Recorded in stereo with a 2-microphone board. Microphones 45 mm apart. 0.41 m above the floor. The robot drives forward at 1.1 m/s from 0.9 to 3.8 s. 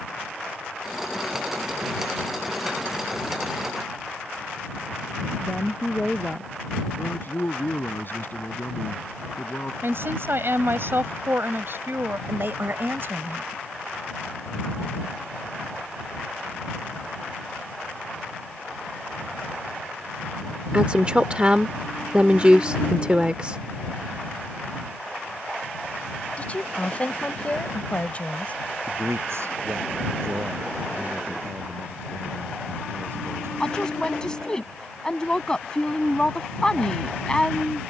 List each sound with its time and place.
5.4 s a woman speaking: centre (ahead or behind)
7.0 s a man speaking: 45° left (ahead or behind)
9.8 s a woman speaking: 60° right (ahead or behind)
12.3 s a woman speaking: 55° right (ahead or behind)
20.7 s a woman speaking: 25° right (ahead or behind)
26.4 s a woman speaking: 30° left (ahead or behind)
28.9 s a man speaking: 65° right (ahead or behind)
33.6 s a woman speaking: 20° left (ahead or behind)